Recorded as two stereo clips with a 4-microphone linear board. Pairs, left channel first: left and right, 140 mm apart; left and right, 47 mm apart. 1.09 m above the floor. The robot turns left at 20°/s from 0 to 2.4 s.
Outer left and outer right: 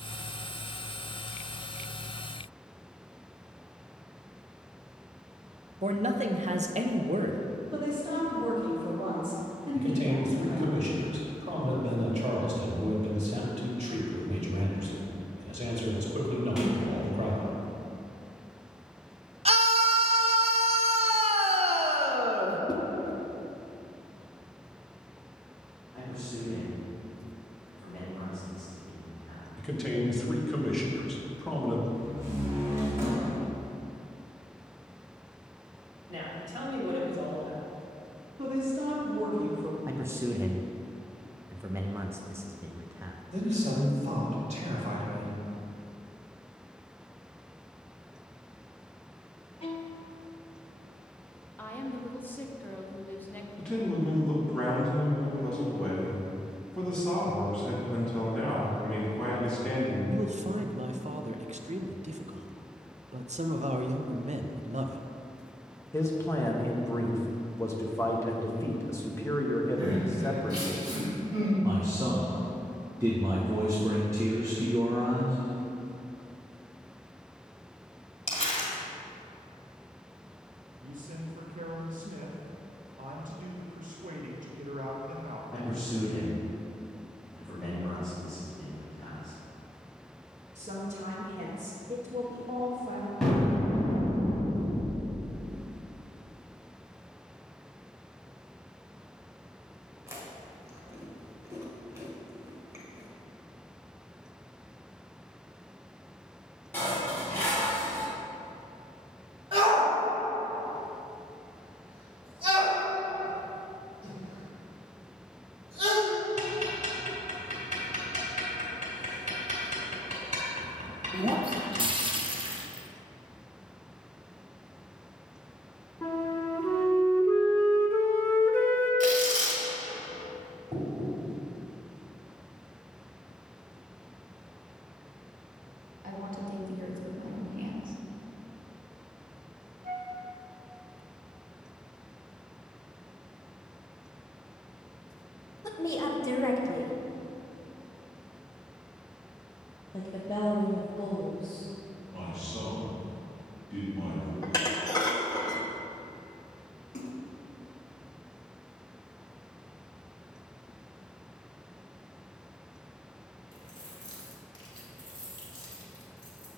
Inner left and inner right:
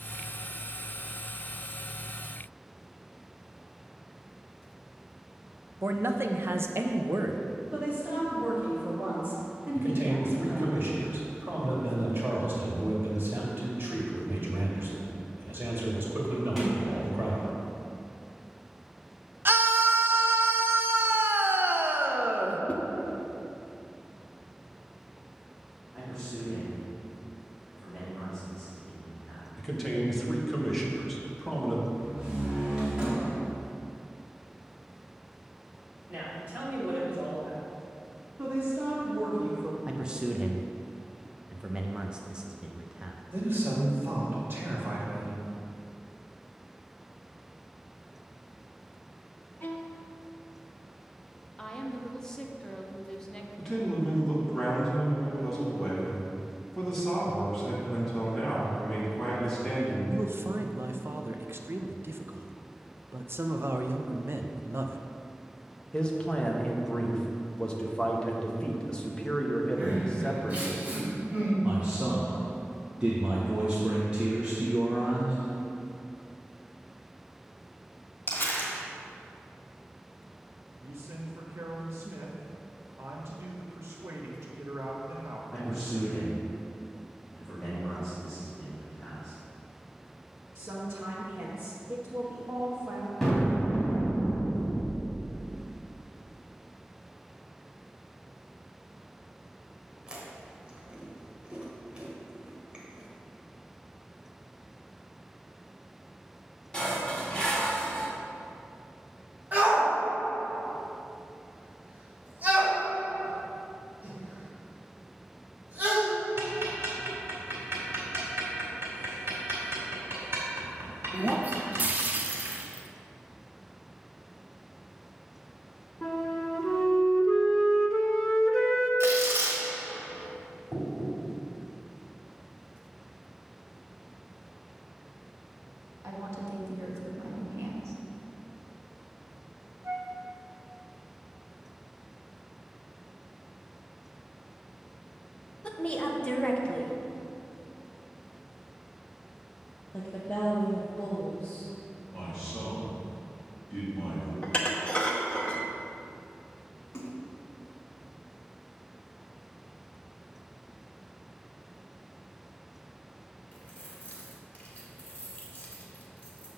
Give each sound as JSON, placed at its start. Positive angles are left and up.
{"t": 5.8, "sound": "a man speaking", "side_deg": -55, "distance_m": 0.6}
{"t": 7.7, "sound": "a woman speaking", "side_deg": -35, "distance_m": 2.5}
{"t": 9.8, "sound": "a man speaking", "side_deg": -55, "distance_m": 2.0}
{"t": 16.6, "sound": "a sliding door", "side_deg": -5, "distance_m": 2.5}
{"t": 19.4, "sound": "a scream", "side_deg": -45, "distance_m": 0.7}
{"t": 22.7, "sound": "a whoosh", "side_deg": 30, "distance_m": 0.6}
{"t": 25.9, "sound": "a man speaking", "side_deg": 5, "distance_m": 3.0}
{"t": 29.6, "sound": "a man speaking", "side_deg": 0, "distance_m": 1.2}
{"t": 31.9, "sound": "a door slam", "side_deg": -20, "distance_m": 2.0}
{"t": 36.1, "sound": "a woman speaking", "side_deg": -30, "distance_m": 2.5}
{"t": 38.4, "sound": "a woman speaking", "side_deg": -35, "distance_m": 2.0}
{"t": 39.9, "sound": "a man speaking", "side_deg": -20, "distance_m": 0.5}
{"t": 43.3, "sound": "a man speaking", "side_deg": -50, "distance_m": 2.0}
{"t": 49.6, "sound": "a violin", "side_deg": 40, "distance_m": 0.6}
{"t": 51.6, "sound": "a woman speaking", "side_deg": 15, "distance_m": 0.7}
{"t": 53.6, "sound": "a man speaking", "side_deg": 5, "distance_m": 1.8}
{"t": 60.1, "sound": "a man speaking", "side_deg": -55, "distance_m": 0.6}
{"t": 65.9, "sound": "a man speaking", "side_deg": 20, "distance_m": 1.0}
{"t": 69.8, "sound": "crying", "side_deg": -30, "distance_m": 2.5}
{"t": 71.6, "sound": "a man speaking", "side_deg": -20, "distance_m": 0.9}
{"t": 78.3, "sound": "crumpling", "side_deg": 50, "distance_m": 1.8}
{"t": 80.8, "sound": "a man speaking", "side_deg": -65, "distance_m": 0.7}
{"t": 85.5, "sound": "a man speaking", "side_deg": 5, "distance_m": 1.8}
{"t": 90.5, "sound": "a woman speaking", "side_deg": -55, "distance_m": 1.1}
{"t": 93.2, "sound": "an explosion", "side_deg": 5, "distance_m": 2.5}
{"t": 100.1, "sound": "chewing", "side_deg": -20, "distance_m": 1.4}
{"t": 106.7, "sound": "dishes clattering", "side_deg": 15, "distance_m": 2.0}
{"t": 109.5, "sound": "a shout", "side_deg": -40, "distance_m": 2.5}
{"t": 116.4, "sound": "ticking", "side_deg": -60, "distance_m": 2.0}
{"t": 121.1, "sound": "breaking glass", "side_deg": -35, "distance_m": 0.7}
{"t": 126.0, "sound": "a flute", "side_deg": 15, "distance_m": 0.7}
{"t": 129.0, "sound": "tearing paper", "side_deg": -65, "distance_m": 1.5}
{"t": 130.7, "sound": "knocking", "side_deg": -50, "distance_m": 1.9}
{"t": 136.0, "sound": "a woman speaking", "side_deg": -80, "distance_m": 1.4}
{"t": 139.8, "sound": "a flute", "side_deg": -80, "distance_m": 0.7}
{"t": 145.6, "sound": "a woman speaking", "side_deg": 25, "distance_m": 1.0}
{"t": 149.9, "sound": "a woman speaking", "side_deg": 30, "distance_m": 0.8}
{"t": 152.1, "sound": "a man speaking", "side_deg": -5, "distance_m": 2.0}
{"t": 154.4, "sound": "dishes clattering", "side_deg": 25, "distance_m": 0.9}
{"t": 156.9, "sound": "a splash", "side_deg": 60, "distance_m": 1.0}
{"t": 163.5, "sound": "keys jangling", "side_deg": 35, "distance_m": 1.7}